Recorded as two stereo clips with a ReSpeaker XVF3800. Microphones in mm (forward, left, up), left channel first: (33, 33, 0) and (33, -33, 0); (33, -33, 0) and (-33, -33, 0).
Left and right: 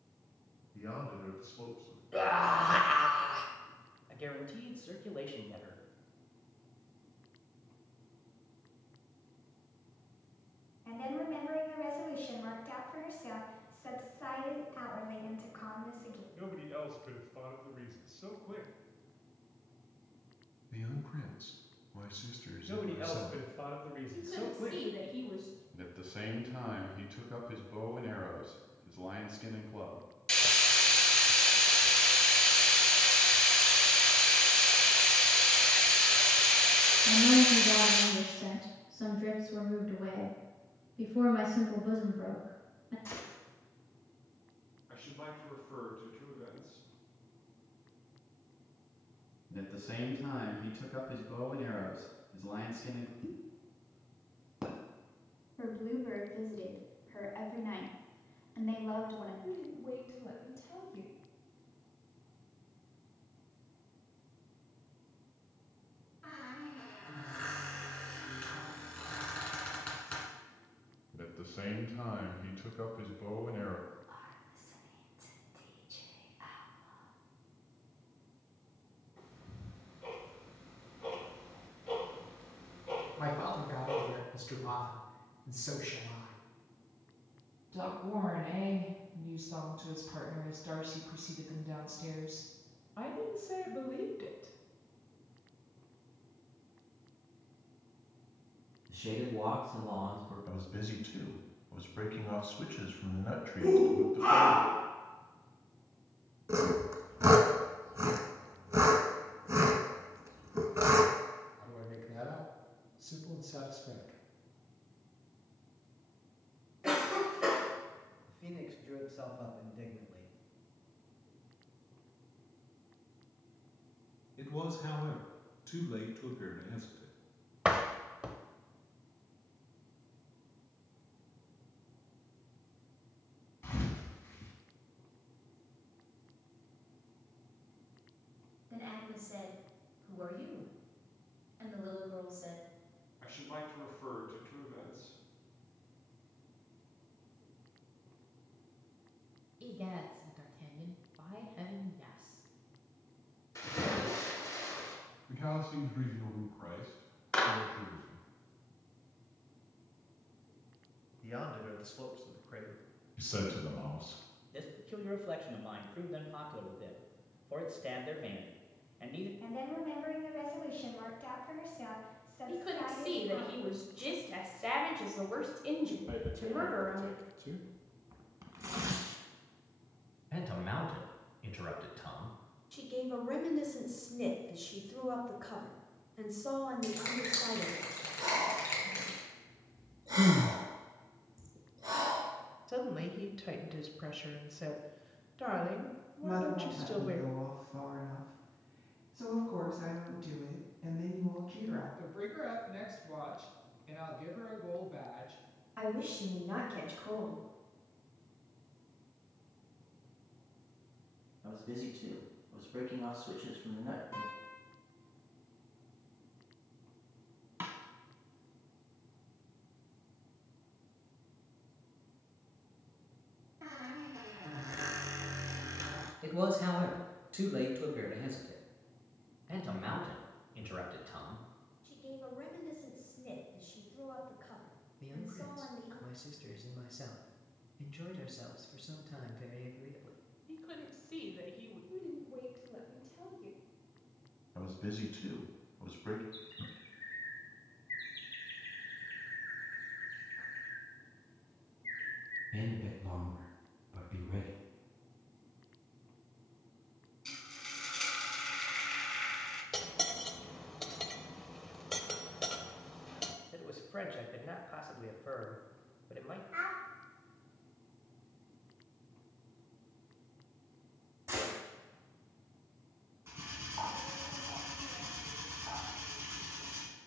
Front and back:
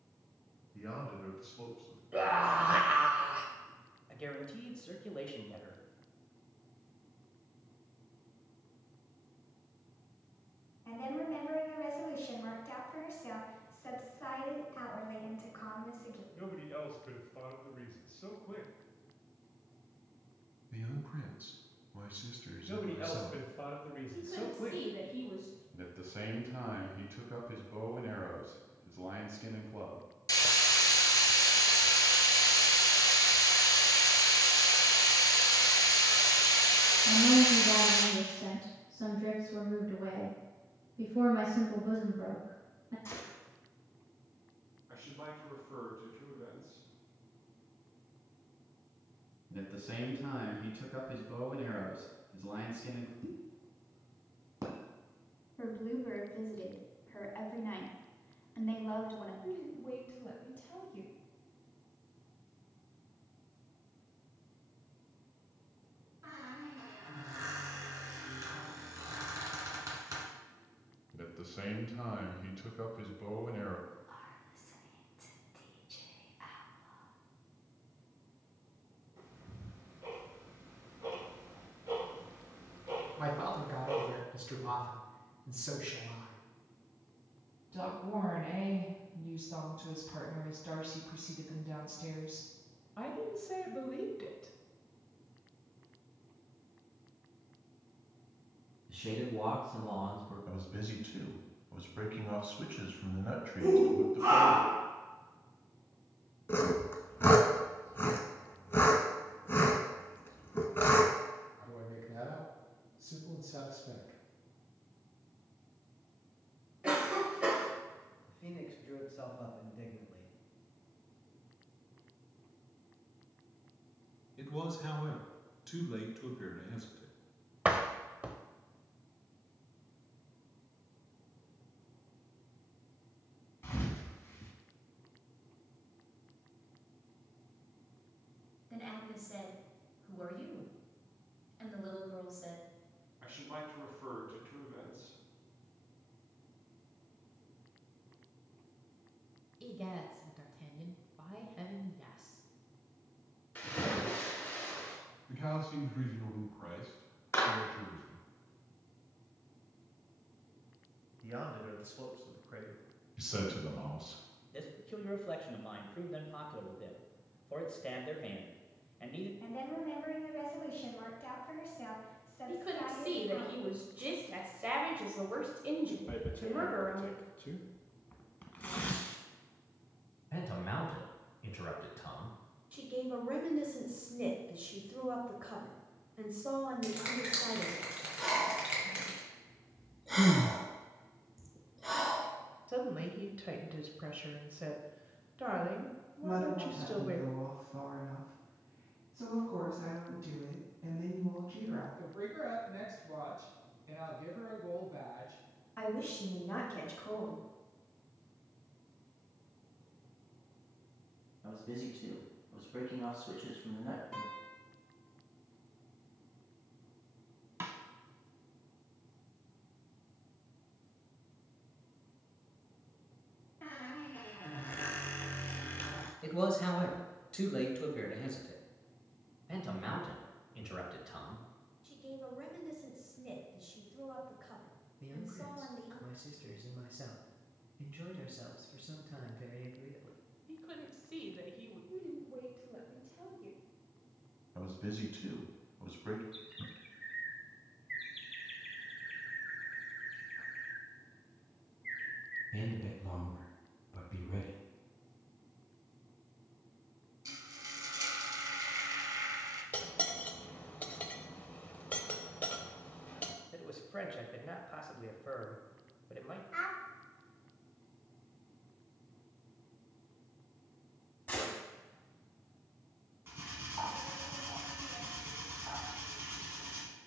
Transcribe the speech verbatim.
Beyond it are the slopes of the Ah! A guaranteed circulation getter. And then, remembering a resolution worked out for herself, subsided outwardly into calmness again. Nobody else could have thought of the reason so quick. The young prince, my sisters, Nobody and else could have thought of the reason so quick. See that he was. And at the same time, he took up his bow and arrows, his lion skin and club. My noisy water was spent, some drifts were moved away. Before my simple bosom broke. I should like to refer to two events. And at the same time, he took up his bow and arrows, his lion skin and... Her bluebird visited her every night, and they loved one another. You didn't wait to let me tell you. And at the same time, he took up his bow and arrow. You are listening to D J Outlaw. My father got over it, Mister Moffat, and so shall I. Doc Warren, eh? Mused Thong to his partner as Darcy preceded them downstairs. I didn't say I believed it. The shaded walks and lawns were... I was busy too. I was breaking off switches from the nut trees to whip the fire. How do I make that out? Simple and satisfactory. The Phoenix drew itself up indignantly. It was, however, too late to appear to hesitate. Then Agnes said, "Who are you?" And the little girl said, "I should like to refer to two events." Egad, said D'Artagnan, by heaven, yes. The cow seems reasonably priced. What's your wisdom? Beyond it are the slopes of the crater. He said to the mouse. This peculiar reflection of mine proved unpopular with them, for it stabbed their vanity. And neither. And then, remembering the resolution worked out for herself, he couldn't see that he was just as savage as the worst Injun to murder him. Two. And to mount him, interrupted Tom. She gave a reminiscent snip as she threw up the cover and saw on the underside of it. Suddenly he tightened his pressure and said, "Darling, why Mother don't you still wear..." Go off far enough. So of course I don't do it, and then you all cheer up. So bring her up next watch, and I'll give her a gold badge. I wish she may not catch cold. I was busy too. I was breaking off switches from the nut. It was, however, too late to appear to hesitate. And to mount him, interrupted Tom. She gave a reminiscent sniff as she threw up the cover. The young prince, on the my sisters and myself, enjoyed ourselves for some time very agreeably. He couldn't see that he would... You didn't wait to let me tell you. I was busy too. I was breaking... And a bit longer, but be ready. That it was French I could not possibly affirm, but it might...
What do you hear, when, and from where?
0.7 s a man speaking: 105° left, 1.6 m; by 2.0 s 85° left, 2 m
2.1 s a scream: 170° left, 1.1 m
4.1 s a woman speaking: 55° left, 1.0 m
10.8 s a woman speaking: 45° left, 1.7 m
16.3 s a man speaking: 20° right, 1.2 m
20.7 s a man speaking: 135° left, 1.3 m
22.6 s a man speaking: 40° left, 1.1 m
24.1 s a woman speaking: 170° left, 2.5 m
25.7 s a man speaking: 155° right, 1.3 m
30.3 s frying: 15° left, 1.2 m
37.0 s a woman speaking: 170° right, 3 m
43.0 s a gunshot: 40° left, 0.8 m
44.9 s a man speaking: 150° left, 2.5 m
49.5 s a man speaking: 125° left, 2.5 m
53.2 s a pop: 170° right, 1.3 m
55.6 s a woman speaking: 50° left, 2 m
59.4 s a woman speaking: 60° left, 2.5 m
66.2 s a squeak: 160° left, 1.5 m
71.1 s a man speaking: 90° left, 1.1 m
73.9 s whispering: 90° right, 2 m
79.2 s ticking: 160° left, 3 m
83.2 s a man speaking: 120° left, 2 m
87.7 s a woman speaking: 130° right, 1.6 m
93.0 s a woman speaking: 65° left, 1.1 m
98.9 s a man speaking: 105° right, 1.6 m
100.5 s a man speaking: 130° left, 1.3 m
103.6 s a shout: 150° left, 2.5 m
106.5 s sawing: 55° right, 0.8 m
111.6 s a man speaking: straight behind, 2.5 m
116.8 s a cough: 150° right, 1.1 m
118.3 s a man speaking: 15° left, 1.1 m
124.4 s a man speaking: 95° left, 1.5 m
127.7 s a door slam: 140° right, 0.6 m
133.6 s a thud: 45° left, 1.0 m
138.7 s a woman speaking: 90° right, 2 m
143.2 s a man speaking: 130° left, 2.5 m
149.6 s a woman speaking: 110° right, 0.9 m
153.6 s a splash: 60° left, 1.9 m
155.3 s a man speaking: 85° left, 2.5 m
157.3 s a clap: 20° left, 1.5 m
161.2 s a man speaking: 155° left, 1.4 m
163.2 s a man speaking: 110° left, 1.4 m
164.5 s a man speaking: 45° right, 1.0 m
169.4 s a woman speaking: 45° left, 2 m
172.5 s a woman speaking: 155° right, 1.1 m
176.1 s tearing paper: 65° right, 0.8 m
180.3 s a man speaking: 25° left, 1.5 m
182.7 s a woman speaking: straight behind, 1.0 m
186.8 s a finger snap: 115° left, 2.5 m
188.2 s breathing: 90° right, 0.9 m
192.7 s a woman speaking: 175° right, 0.9 m
196.2 s a woman speaking: 175° right, 2.5 m
202.0 s a woman speaking: 170° right, 2 m
205.8 s a woman speaking: 50° right, 1.4 m
211.4 s a man speaking: 125° right, 3 m
214.1 s a guitar: 70° left, 2 m
217.6 s a snare drum: 135° right, 0.8 m
223.6 s a squeak: 60° right, 0.6 m
226.2 s a man speaking: 65° right, 1.2 m
229.5 s a man speaking: 110° right, 1.7 m
231.8 s a woman speaking: 110° left, 1.5 m
235.0 s a man speaking: 170° left, 1.0 m
240.5 s a woman speaking: 135° left, 1.0 m
241.9 s a woman speaking: 165° left, 1.0 m
244.6 s a man speaking: 140° left, 1.6 m
246.3 s a bird: 100° left, 0.7 m
252.5 s a man speaking: 45° right, 1.7 m
257.2 s frying: 170° left, 0.6 m
259.7 s cutlery clinking: 10° left, 0.5 m
263.5 s a man speaking: 55° left, 1.0 m
266.5 s a child speaking: 75° right, 1.1 m
271.3 s a gunshot: 60° right, 1.4 m
273.3 s cutlery clinking: 130° right, 1.4 m